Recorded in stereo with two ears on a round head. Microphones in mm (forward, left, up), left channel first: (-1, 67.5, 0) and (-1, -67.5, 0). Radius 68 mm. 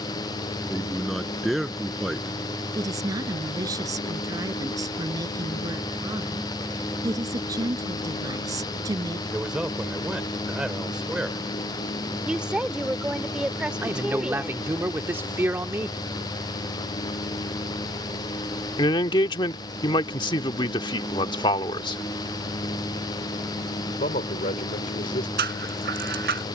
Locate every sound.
0.7 s a man speaking: centre (ahead or behind)
2.8 s a woman speaking: 25° right (ahead or behind)
9.3 s a man speaking: 5° right (ahead or behind)
12.2 s a woman speaking: 5° right (ahead or behind)
13.8 s a man speaking: 15° right (ahead or behind)
18.8 s a man speaking: 30° left (ahead or behind)
24.0 s a man speaking: 55° left (ahead or behind)
25.4 s a rattle: 75° right (ahead or behind)